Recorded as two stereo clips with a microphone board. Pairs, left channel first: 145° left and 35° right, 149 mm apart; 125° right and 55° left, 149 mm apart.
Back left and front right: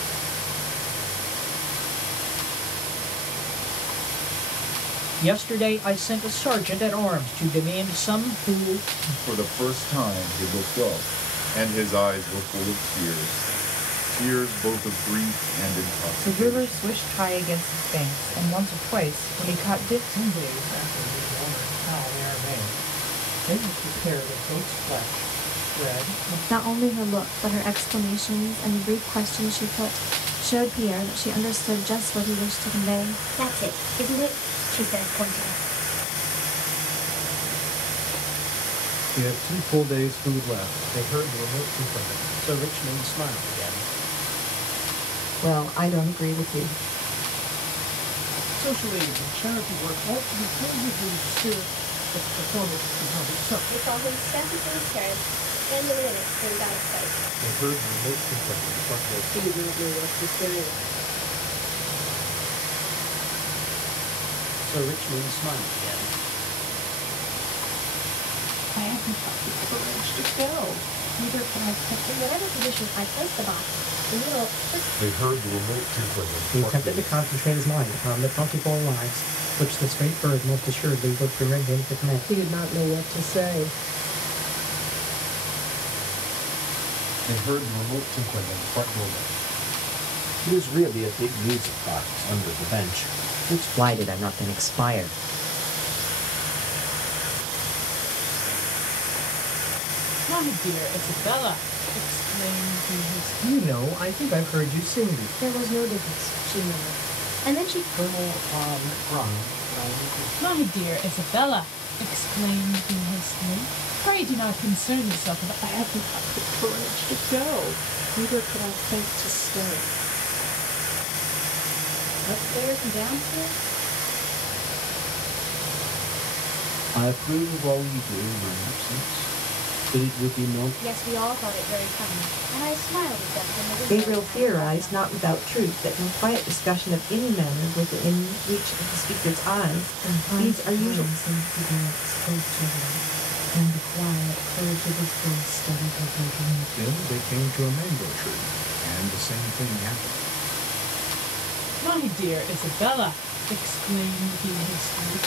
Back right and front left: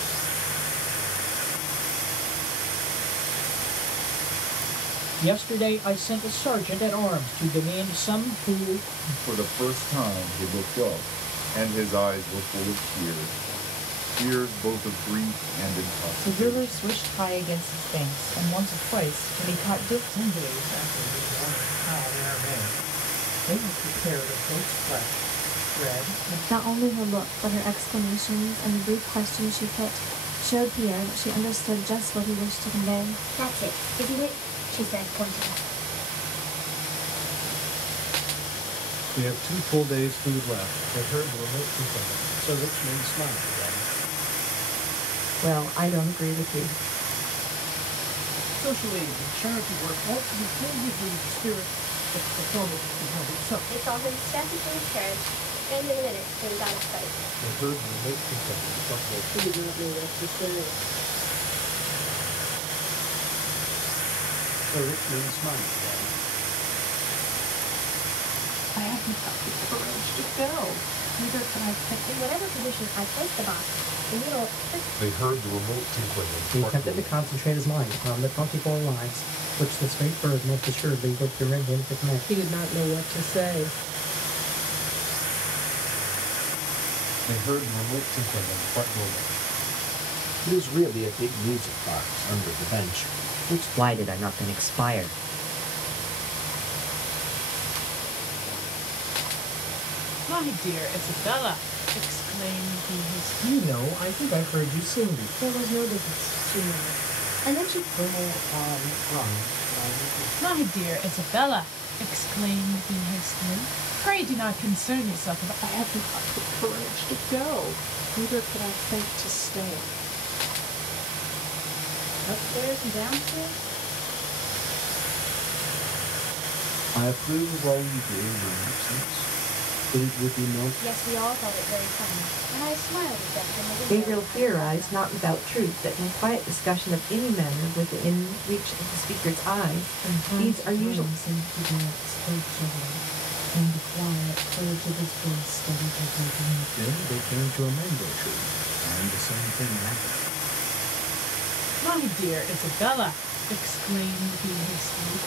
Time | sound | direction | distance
5.2 | a man speaking | 130° right | 1.1 m
9.3 | a man speaking | 50° left | 0.9 m
16.2 | a woman speaking | 105° right | 1.1 m
20.1 | a man speaking | straight ahead | 1.4 m
26.5 | a woman speaking | 50° left | 0.9 m
33.4 | a woman speaking | 130° right | 1.4 m
39.2 | a man speaking | 20° right | 0.9 m
40.9 | a man speaking | 95° right | 1.4 m
42.4 | a man speaking | 120° right | 1.1 m
45.4 | a woman speaking | 120° left | 1.0 m
48.6 | a man speaking | 15° right | 1.9 m
53.7 | a woman speaking | 30° right | 1.8 m
57.4 | a man speaking | 100° right | 1.6 m
59.3 | a woman speaking | 65° left | 1.1 m
64.7 | a man speaking | 135° right | 1.0 m
68.8 | a woman speaking | 50° right | 1.8 m
72.1 | a woman speaking | 10° right | 1.4 m
75.0 | a man speaking | 40° right | 2.0 m
76.5 | a man speaking | 135° right | 0.8 m
82.3 | a woman speaking | 20° right | 0.8 m
87.3 | a man speaking | 80° right | 1.9 m
90.5 | a man speaking | 95° right | 2 m
93.8 | a man speaking | 10° right | 0.8 m
100.3 | a woman speaking | 150° left | 1.0 m
103.4 | a man speaking | 105° right | 1.3 m
105.4 | a woman speaking | 55° left | 1.2 m
107.9 | a man speaking | 135° right | 1.5 m
110.4 | a woman speaking | 135° left | 1.1 m
115.6 | a woman speaking | 70° right | 2 m
122.2 | a woman speaking | 10° right | 1.2 m
126.9 | a man speaking | 75° right | 1.7 m
130.8 | a woman speaking | 115° right | 1.4 m
133.9 | a woman speaking | straight behind | 1.0 m
140.0 | a woman speaking | 135° right | 1.1 m
146.8 | a man speaking | 115° right | 0.8 m
151.8 | a woman speaking | 50° right | 0.9 m